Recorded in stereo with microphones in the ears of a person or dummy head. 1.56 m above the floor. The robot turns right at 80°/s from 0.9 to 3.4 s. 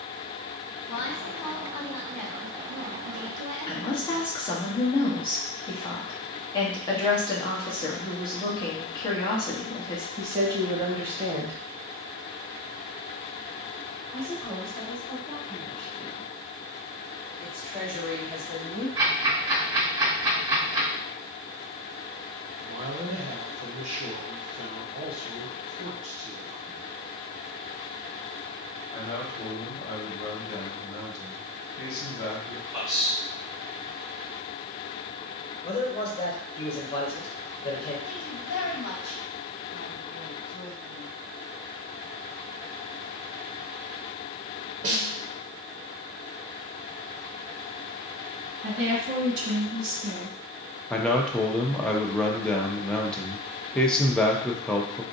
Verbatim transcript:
"I must ask someone who knows," he thought, and addressed an officer who was looking with curiosity at his. "He said you would understand." "I suppose that is what documents do." "Its treasury has been looted." A mile and a half from the shore we found also forts to look. I now told him I would run down the mountain, hasten back with us. Whether it was that he was invited, that it had... Thank you very much. I really enjoyed the meeting. I therefore returned to the spirit. I now told him I would run down the mountain, hasten back with help from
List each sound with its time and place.
0.9 s a woman speaking: 75° left, 0.9 m; by 4.3 s 85° right, 0.9 m
3.7 s a woman speaking: 20° left (ahead or behind), 1.0 m
10.2 s a woman speaking: 30° right (ahead or behind), 0.9 m
14.1 s a woman speaking: 10° left (ahead or behind), 1.2 m
17.4 s a woman speaking: 10° left (ahead or behind), 1.6 m
19.0 s ticking: 25° right (ahead or behind), 2.0 m
22.6 s a man speaking: 40° right (ahead or behind), 1.0 m
28.9 s a man speaking: 55° left (ahead or behind), 1.1 m
32.7 s a man speaking: 25° right (ahead or behind), 1.9 m
35.6 s a man speaking: 35° left (ahead or behind), 1.1 m
38.0 s a woman speaking: 75° left (ahead or behind), 1.0 m
44.8 s a snare drum: 45° right (ahead or behind), 1.1 m
48.6 s a woman speaking: 60° right (ahead or behind), 1.4 m
50.9 s a man speaking: 5° left (ahead or behind), 0.6 m